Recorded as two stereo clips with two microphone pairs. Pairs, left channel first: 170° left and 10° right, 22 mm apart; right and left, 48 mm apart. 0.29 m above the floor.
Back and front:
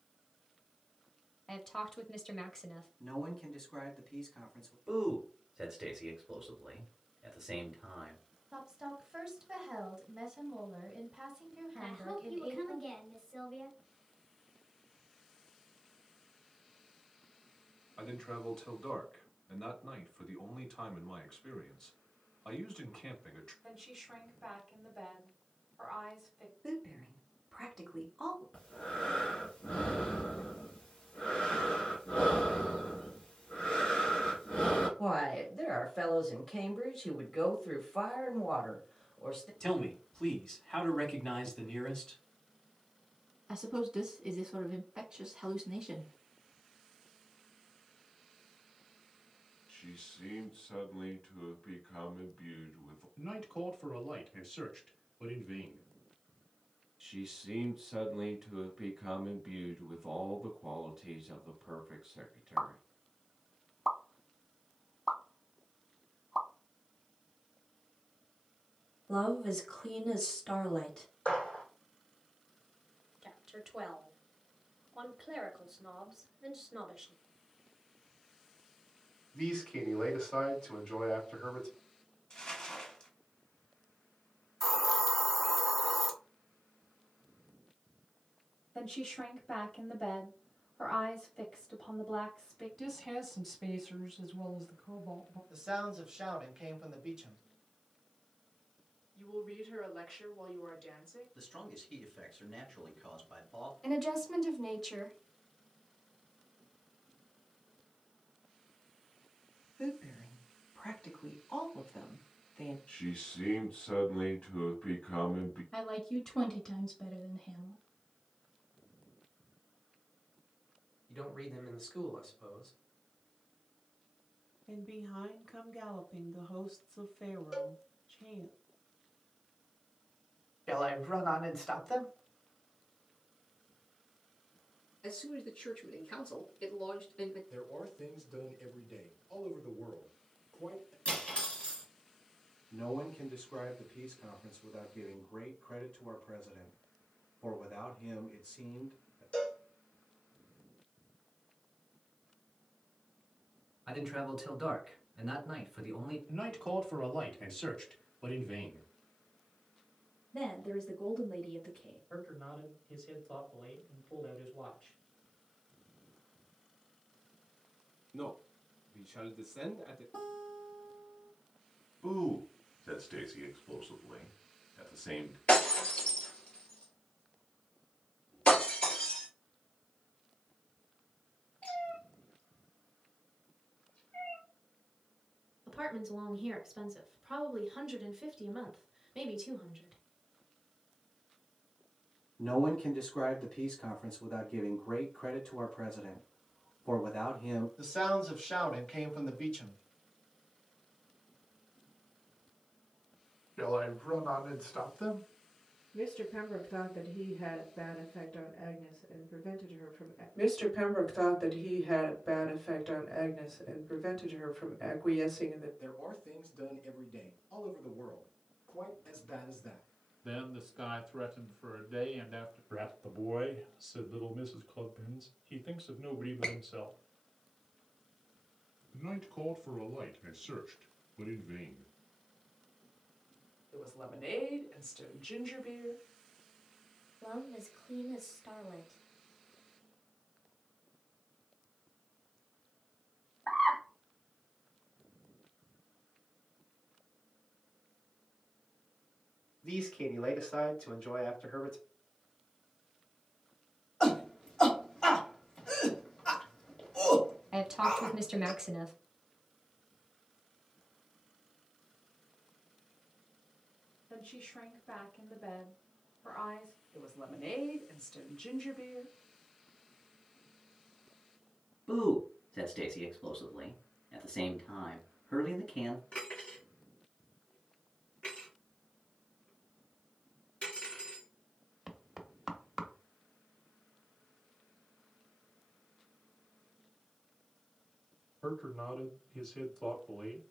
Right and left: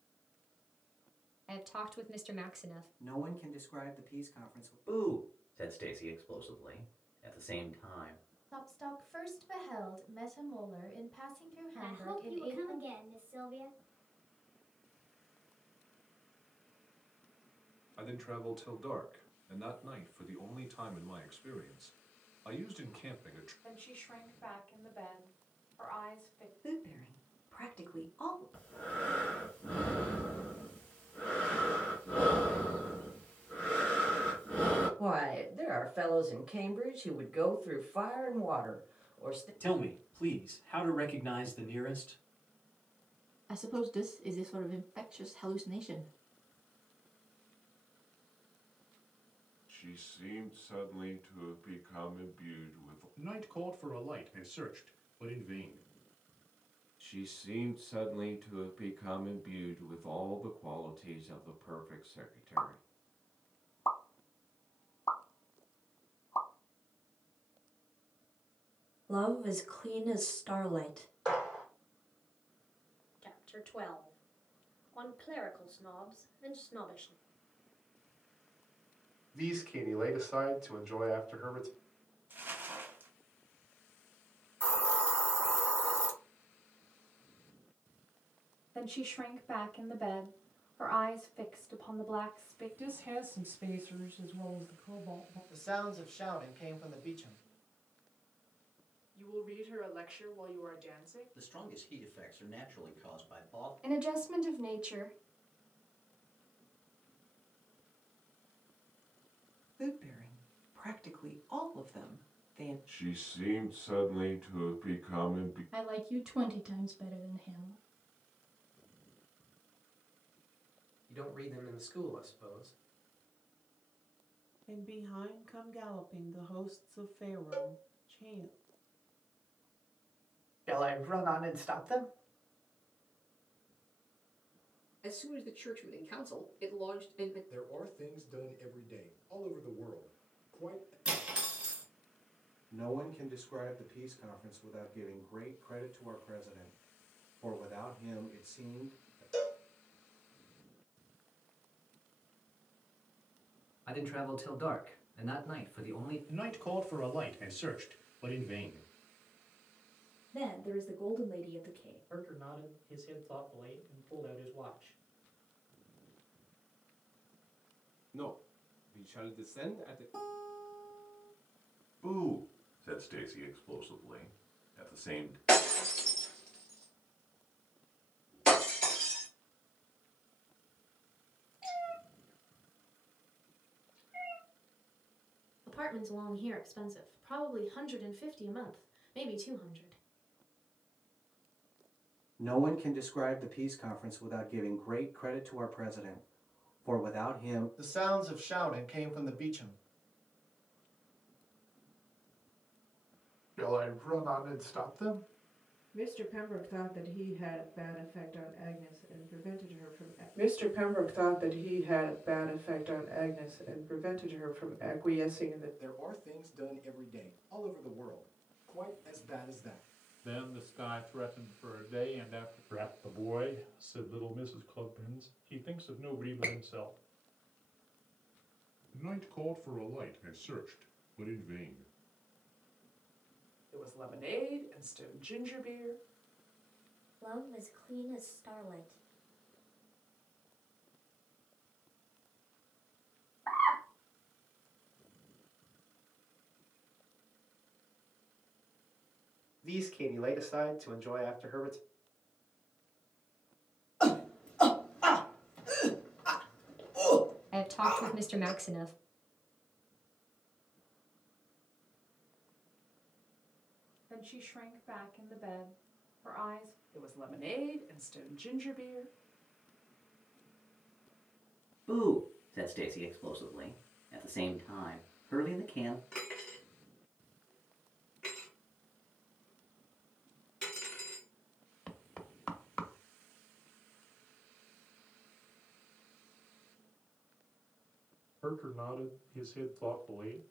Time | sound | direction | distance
1.5 | a woman speaking | 165° left | 0.9 m
3.0 | a man speaking | 120° right | 1.5 m
4.9 | a man speaking | 85° right | 1.1 m
8.5 | a woman speaking | 10° right | 1.0 m
11.8 | a woman speaking | 105° left | 1.1 m
18.0 | a man speaking | straight behind | 0.9 m
23.6 | a woman speaking | 100° right | 1.6 m
26.6 | a woman speaking | 100° right | 1.0 m
28.5 | breathing | 155° right | 1.6 m
35.0 | a woman speaking | 145° left | 1.5 m
39.6 | a man speaking | 135° right | 1.6 m
43.5 | a woman speaking | 30° left | 1.0 m
49.7 | a man speaking | 150° right | 1.6 m
53.2 | a man speaking | 170° left | 1.3 m
57.0 | a man speaking | 10° left | 1.4 m
62.6 | a pop | 90° right | 0.6 m
69.1 | a woman speaking | 155° right | 1.6 m
71.2 | a gunshot | 165° right | 2.5 m
73.2 | a woman speaking | 50° right | 0.9 m
79.3 | a man speaking | straight behind | 1.8 m
82.3 | crumpling | 130° left | 0.9 m
84.6 | a hiss | 100° right | 1.1 m
88.8 | a woman speaking | 165° right | 1.8 m
92.8 | a woman speaking | 95° left | 1.3 m
95.5 | a man speaking | 20° right | 1.0 m
99.2 | a woman speaking | 155° left | 1.6 m
101.3 | a man speaking | 125° right | 1.8 m
103.8 | a woman speaking | 110° left | 0.9 m
109.8 | a woman speaking | 175° right | 1.8 m
112.9 | a man speaking | straight behind | 1.5 m
115.7 | a woman speaking | 145° left | 0.9 m
121.1 | a man speaking | 165° left | 1.6 m
124.7 | a woman speaking | 175° right | 1.0 m
127.5 | a cowbell | 65° left | 1.4 m
130.7 | a man speaking | 140° left | 1.5 m
135.0 | a man speaking | 150° right | 2.5 m
137.5 | a man speaking | 110° right | 1.6 m
141.1 | cutlery clinking | 160° left | 1.3 m
142.7 | a man speaking | straight behind | 1.8 m
149.3 | a cowbell | 165° right | 2.5 m
153.9 | a man speaking | 80° right | 1.5 m
156.3 | a man speaking | 175° right | 1.7 m
160.3 | a woman speaking | 150° right | 2 m
162.1 | a man speaking | 165° left | 1.6 m
168.1 | a man speaking | 35° left | 1.1 m
170.1 | a guitar | 170° right | 1.6 m
172.0 | a man speaking | 115° right | 1.7 m
175.5 | breaking glass | 160° right | 2 m
181.6 | a cat meowing | 170° left | 1.2 m
185.7 | a woman speaking | 10° right | 1.5 m
192.4 | a man speaking | 165° right | 1.9 m
197.8 | a man speaking | straight behind | 1.9 m
203.6 | a man speaking | 175° right | 2.5 m
205.9 | a woman speaking | 145° right | 2.5 m
210.3 | a woman speaking | 95° left | 1.3 m
215.8 | a man speaking | 170° right | 2.5 m
220.2 | a man speaking | 50° left | 1.0 m
222.7 | a man speaking | 70° left | 1.1 m
226.4 | a squeak | 130° left | 0.5 m
228.9 | a man speaking | 20° left | 1.2 m
233.7 | a woman speaking | 140° left | 1.4 m
237.2 | a woman speaking | 85° left | 0.9 m
243.5 | a bird | 140° right | 1.1 m
249.6 | a man speaking | 175° right | 1.9 m
254.0 | a shout | 145° right | 1.2 m
257.5 | a woman speaking | 10° left | 1.0 m
264.1 | a woman speaking | 170° left | 1.6 m
266.9 | a woman speaking | 170° right | 1.1 m
271.9 | a man speaking | 135° right | 2 m
276.1 | cutlery clinking | 165° right | 1.8 m
281.9 | knocking | 55° right | 0.6 m
288.4 | a man speaking | 155° right | 1.8 m